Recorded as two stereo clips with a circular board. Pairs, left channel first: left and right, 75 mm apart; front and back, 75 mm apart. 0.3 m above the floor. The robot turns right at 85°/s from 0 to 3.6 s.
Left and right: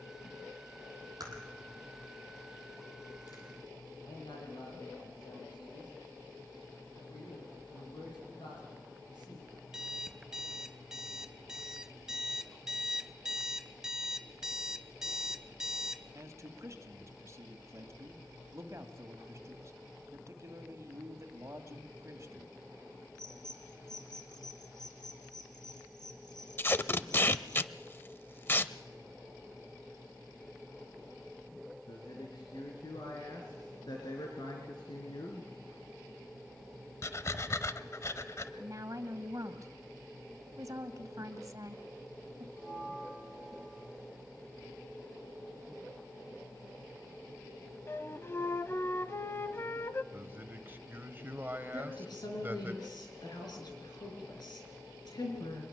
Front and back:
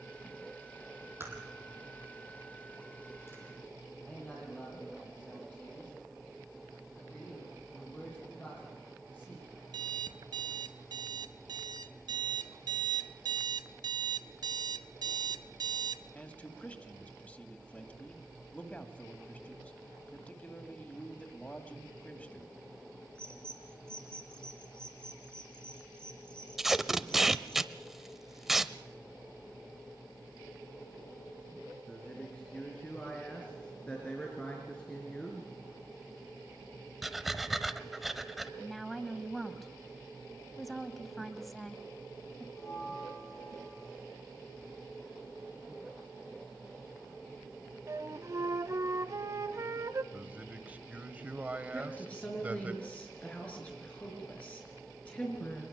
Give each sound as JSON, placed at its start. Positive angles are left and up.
{"t": 1.2, "sound": "a crack", "azimuth_deg": -125, "distance_m": 3.0}
{"t": 4.0, "sound": "a man speaking", "azimuth_deg": 75, "distance_m": 9.5}
{"t": 9.7, "sound": "an alarm clock", "azimuth_deg": -175, "distance_m": 0.5}
{"t": 16.1, "sound": "a man speaking", "azimuth_deg": -65, "distance_m": 2.0}
{"t": 23.1, "sound": "a bird", "azimuth_deg": 75, "distance_m": 3.0}
{"t": 26.6, "sound": "tape being pulled", "azimuth_deg": 95, "distance_m": 0.6}
{"t": 31.9, "sound": "a man speaking", "azimuth_deg": 75, "distance_m": 3.5}
{"t": 37.0, "sound": "breathing", "azimuth_deg": 90, "distance_m": 0.8}
{"t": 38.6, "sound": "a woman speaking", "azimuth_deg": -90, "distance_m": 1.5}
{"t": 42.5, "sound": "a bell", "azimuth_deg": 45, "distance_m": 8.0}
{"t": 47.9, "sound": "a flute", "azimuth_deg": 140, "distance_m": 0.6}
{"t": 50.1, "sound": "a man speaking", "azimuth_deg": -125, "distance_m": 1.3}
{"t": 51.7, "sound": "a woman speaking", "azimuth_deg": 70, "distance_m": 5.5}